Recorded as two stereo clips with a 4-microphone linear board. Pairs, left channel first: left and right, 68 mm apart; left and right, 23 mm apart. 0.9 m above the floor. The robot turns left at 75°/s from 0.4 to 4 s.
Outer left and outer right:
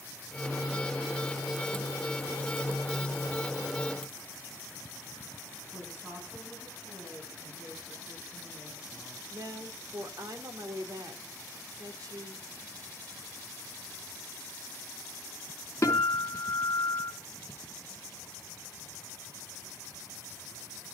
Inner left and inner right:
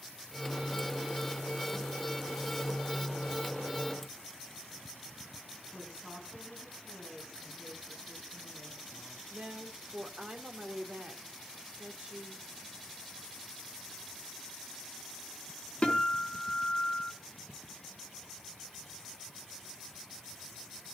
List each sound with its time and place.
5.7 s a woman speaking: 25° right (ahead or behind), 9 m
9.3 s a woman speaking: 60° right (ahead or behind), 3 m
15.8 s a guitar: 45° left (ahead or behind), 5 m